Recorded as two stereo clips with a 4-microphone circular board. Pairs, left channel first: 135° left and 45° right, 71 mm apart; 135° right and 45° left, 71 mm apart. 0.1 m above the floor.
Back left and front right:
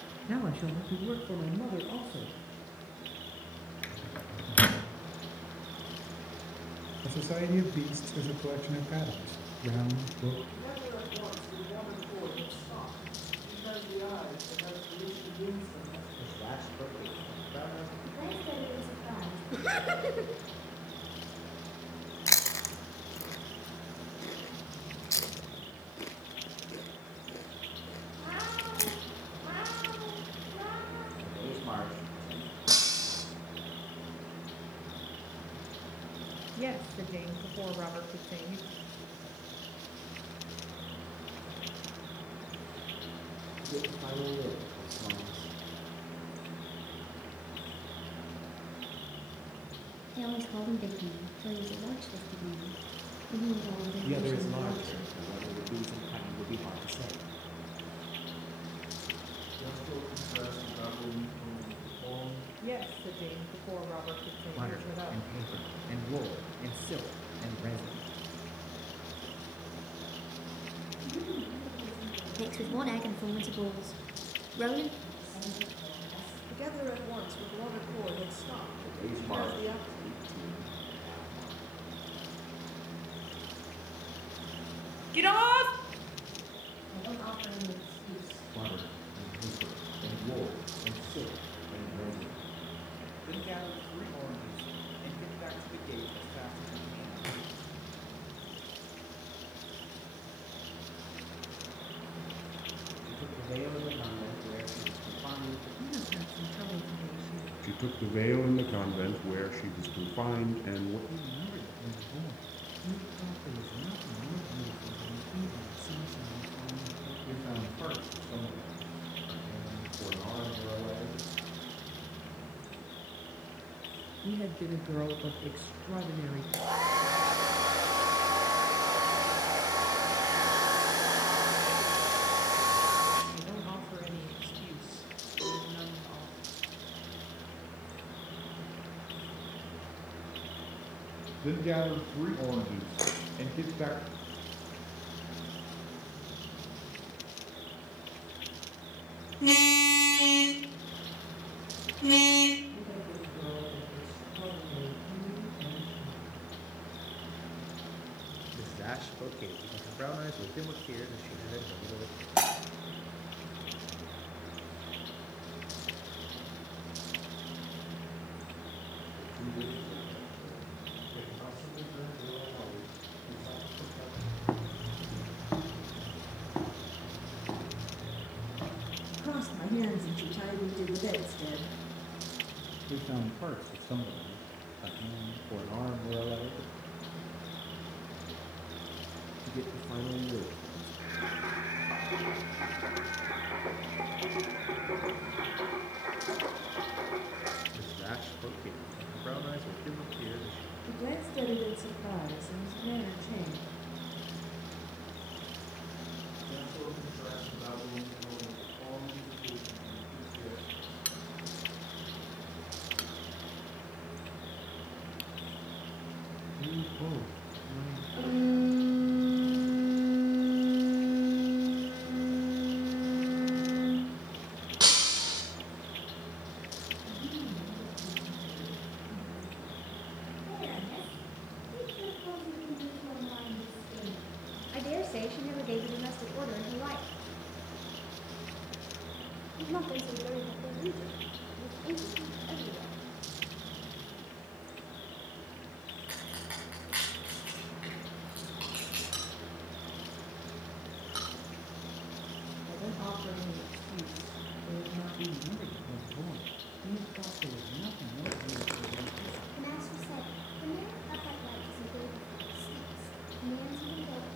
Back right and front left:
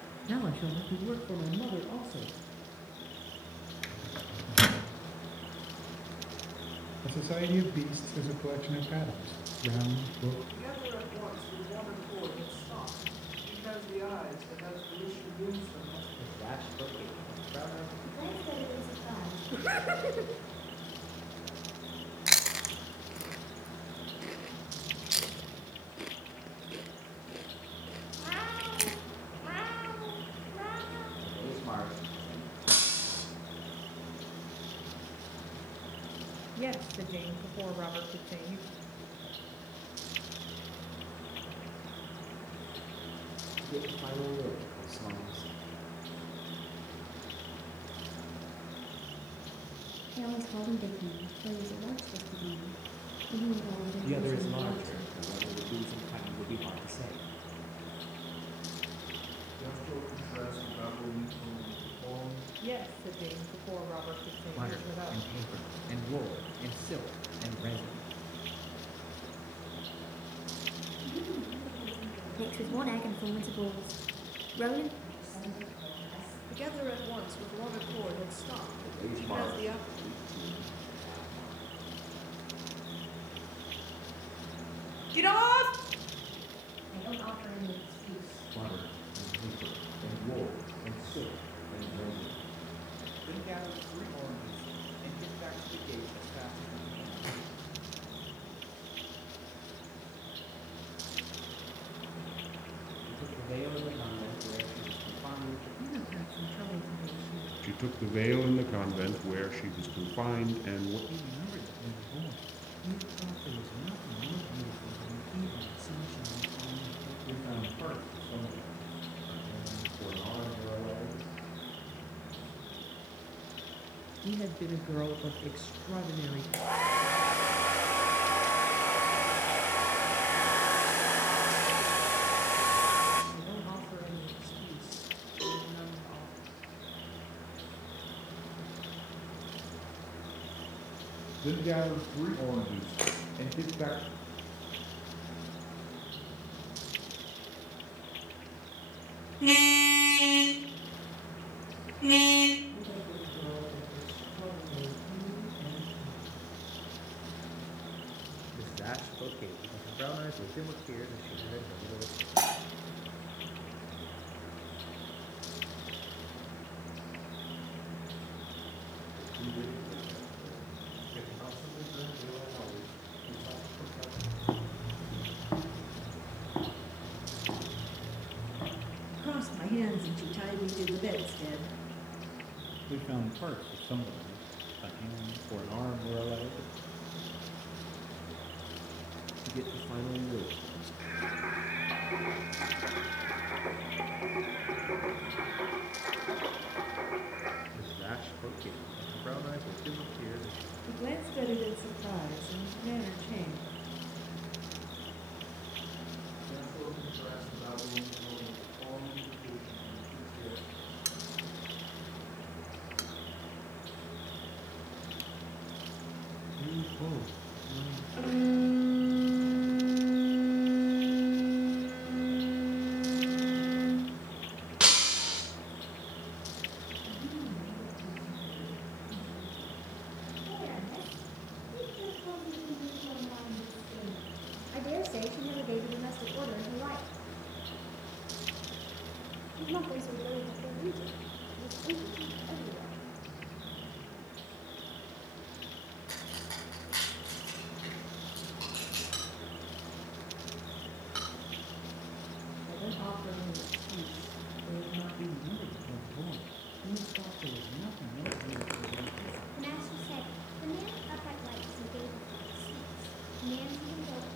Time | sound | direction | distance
0.3 | a man speaking | 90° right | 1.3 m
3.8 | a microwave | 145° left | 1.0 m
7.0 | a man speaking | 10° right | 2 m
10.5 | a woman speaking | 140° left | 7.5 m
16.2 | a man speaking | 155° left | 3 m
18.0 | a woman speaking | 95° right | 6.5 m
19.5 | laughter | 30° left | 1.7 m
22.3 | chewing | 125° left | 0.8 m
28.2 | a cat meowing | 50° right | 3 m
31.2 | a man speaking | 100° right | 5 m
32.7 | breaking glass | 15° right | 1.8 m
36.6 | a woman speaking | 5° left | 1.6 m
43.6 | a man speaking | 40° right | 4.5 m
50.2 | a woman speaking | 145° right | 2 m
54.0 | a man speaking | straight ahead | 2.5 m
59.6 | a man speaking | 170° left | 7.5 m
62.6 | a woman speaking | straight ahead | 2.5 m
64.6 | a man speaking | 10° right | 1.6 m
71.0 | a woman speaking | 175° right | 8 m
72.4 | a woman speaking | 125° right | 1.4 m
75.0 | a woman speaking | 125° left | 6 m
76.5 | a woman speaking | 45° right | 2.5 m
78.8 | a man speaking | 5° left | 5 m
85.1 | a shout | 100° right | 2 m
86.9 | a woman speaking | 165° right | 9 m
88.5 | a man speaking | 105° right | 3 m
93.2 | a man speaking | 85° left | 2.5 m
97.2 | a splash | 135° right | 8.5 m
103.0 | a man speaking | 10° right | 3 m
105.8 | a woman speaking | 10° left | 1.6 m
107.6 | a man speaking | 140° left | 1.6 m
111.1 | a man speaking | 140° left | 1.8 m
117.2 | a man speaking | 140° right | 5.5 m
124.2 | a woman speaking | 70° right | 1.2 m
126.5 | a hair dryer | 75° right | 1.4 m
133.3 | a woman speaking | 120° right | 1.9 m
135.4 | a cowbell | 150° left | 7.5 m
141.4 | a man speaking | 105° right | 1.6 m
143.0 | a camera shutter | 155° left | 1.7 m
149.4 | a car horn | 175° left | 10 m
152.7 | a woman speaking | 125° right | 9 m
158.6 | a man speaking | 125° right | 1.6 m
162.4 | breaking glass | 30° left | 3.5 m
169.2 | a man speaking | 160° left | 9.5 m
174.2 | footsteps | 140° right | 0.8 m
179.1 | a woman speaking | 125° left | 2.5 m
182.9 | a man speaking | 20° right | 2.0 m
189.4 | a man speaking | 120° left | 1.3 m
191.0 | singing | 15° right | 2 m
197.7 | a man speaking | 65° left | 1.4 m
200.9 | a woman speaking | 165° left | 2.5 m
206.5 | a man speaking | 160° right | 6.5 m
211.1 | a bell | 75° left | 0.7 m
216.6 | a woman speaking | 95° right | 1.6 m
218.2 | a violin | 55° right | 2 m
224.8 | breaking glass | 30° right | 4 m
227.0 | a woman speaking | 95° right | 6.5 m
230.5 | a woman speaking | 160° right | 8 m
234.7 | a woman speaking | 60° left | 1.9 m
239.5 | a woman speaking | 25° left | 4 m
246.1 | a crack | 110° right | 8.5 m
249.1 | a bell | 60° right | 7.5 m
252.7 | a woman speaking | 105° right | 2.5 m
255.2 | a man speaking | 155° right | 2 m
258.2 | crumpling | 175° left | 1.1 m
259.6 | a woman speaking | 120° left | 2.5 m